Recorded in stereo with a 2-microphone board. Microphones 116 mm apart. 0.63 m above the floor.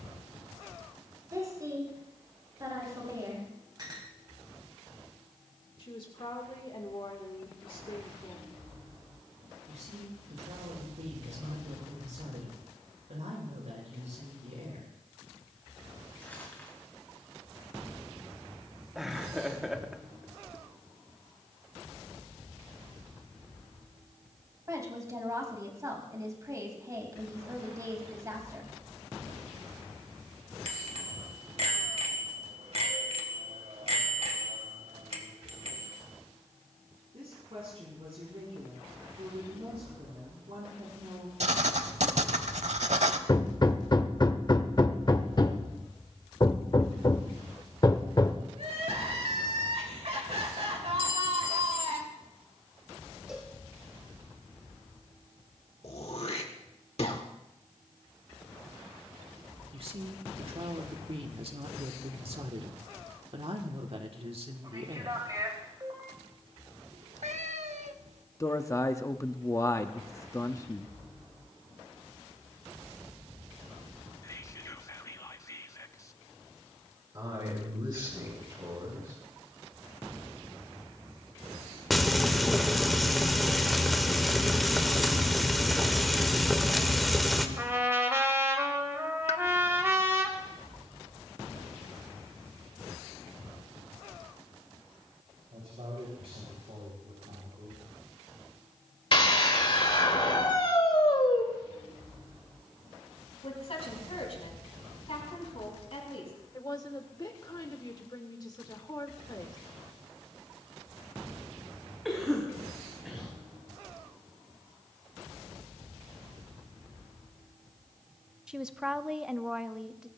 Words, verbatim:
Thirsty. Thought I'd stop here. She was proudly and warmly bestowed again. You see, the flower of the leaf does not go over Surrey, but I know that you saved the air. French was generosity itself, and his praise paid in these early days of disaster. This question was irregular, for with most women, one had no... You see, the trial of the Queen has not yet been decided, but I know that it is in the air. Dora's eyes opened wide with astonishment. I am listening, Taurus. That's about it for sympathetic botanically. With such encouragement, Catherine hoped at least it wasn't a bit kind of you to bring me to such a horrid place. She was proudly and royally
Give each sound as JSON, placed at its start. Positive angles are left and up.
{"t": 1.3, "sound": "a woman speaking", "side_deg": -30, "distance_m": 9.0}
{"t": 3.8, "sound": "a clink", "side_deg": -35, "distance_m": 3.0}
{"t": 5.8, "sound": "a woman speaking", "side_deg": 50, "distance_m": 2.0}
{"t": 9.7, "sound": "a woman speaking", "side_deg": -85, "distance_m": 8.0}
{"t": 16.2, "sound": "crumpling", "side_deg": 15, "distance_m": 5.5}
{"t": 18.9, "sound": "laughter", "side_deg": -5, "distance_m": 1.4}
{"t": 24.7, "sound": "a woman speaking", "side_deg": -30, "distance_m": 3.5}
{"t": 30.6, "sound": "a bicycle bell", "side_deg": -65, "distance_m": 2.5}
{"t": 37.1, "sound": "a woman speaking", "side_deg": -55, "distance_m": 5.5}
{"t": 41.4, "sound": "writing", "side_deg": -75, "distance_m": 0.9}
{"t": 43.3, "sound": "hammering", "side_deg": 40, "distance_m": 0.8}
{"t": 48.5, "sound": "crying", "side_deg": -65, "distance_m": 3.0}
{"t": 51.0, "sound": "a clink", "side_deg": -60, "distance_m": 3.0}
{"t": 53.3, "sound": "a cowbell", "side_deg": -5, "distance_m": 5.0}
{"t": 55.8, "sound": "throat clearing", "side_deg": 60, "distance_m": 1.8}
{"t": 59.7, "sound": "a woman speaking", "side_deg": -55, "distance_m": 1.7}
{"t": 64.6, "sound": "a man speaking", "side_deg": -35, "distance_m": 3.5}
{"t": 66.9, "sound": "a cat meowing", "side_deg": -80, "distance_m": 0.8}
{"t": 68.4, "sound": "a man speaking", "side_deg": 25, "distance_m": 0.8}
{"t": 74.2, "sound": "whispering", "side_deg": 25, "distance_m": 0.7}
{"t": 77.1, "sound": "a man speaking", "side_deg": -40, "distance_m": 8.5}
{"t": 81.9, "sound": "frying", "side_deg": 0, "distance_m": 1.2}
{"t": 87.6, "sound": "a trumpet", "side_deg": -20, "distance_m": 1.7}
{"t": 89.3, "sound": "a pop", "side_deg": 65, "distance_m": 0.7}
{"t": 95.5, "sound": "a man speaking", "side_deg": -65, "distance_m": 4.0}
{"t": 99.1, "sound": "a scream", "side_deg": 50, "distance_m": 3.0}
{"t": 103.4, "sound": "a woman speaking", "side_deg": 60, "distance_m": 6.5}
{"t": 106.5, "sound": "a woman speaking", "side_deg": 35, "distance_m": 2.0}
{"t": 112.0, "sound": "a cough", "side_deg": 0, "distance_m": 4.0}
{"t": 118.5, "sound": "a woman speaking", "side_deg": -10, "distance_m": 0.7}